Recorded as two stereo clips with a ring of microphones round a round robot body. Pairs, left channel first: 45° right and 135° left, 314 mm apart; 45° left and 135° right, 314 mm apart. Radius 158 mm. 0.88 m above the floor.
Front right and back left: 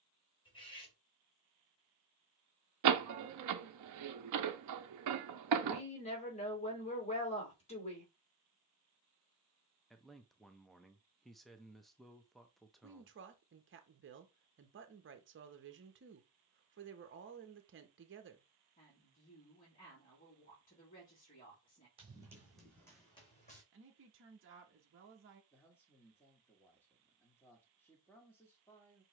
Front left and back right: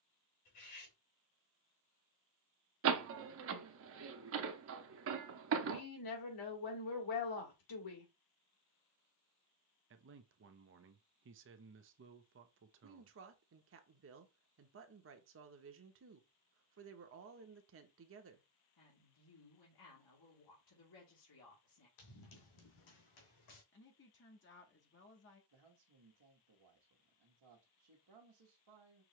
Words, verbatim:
We never know when we're well off, do we? At length one morning he said in a slow, thoughtful Queen tone, Trot and Cap'n Bill and Button Bright saw the vision too, for they were all in the tent together. And you and Anna will walk to the registry office next. And if he turns out as well as I... The huntsman thanked the wise woman and thought, she promises five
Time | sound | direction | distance
0.5 | cutlery clinking | 30° left | 3 m
2.8 | a door slam | 175° left | 0.7 m
5.7 | a woman speaking | 25° left | 2.5 m
9.9 | a man speaking | 135° right | 0.6 m
12.8 | a woman speaking | 175° right | 0.9 m
18.8 | a woman speaking | 20° left | 2 m
22.0 | running footsteps | 65° left | 2 m
23.7 | a woman speaking | 90° left | 0.8 m
25.5 | a man speaking | 130° right | 1.2 m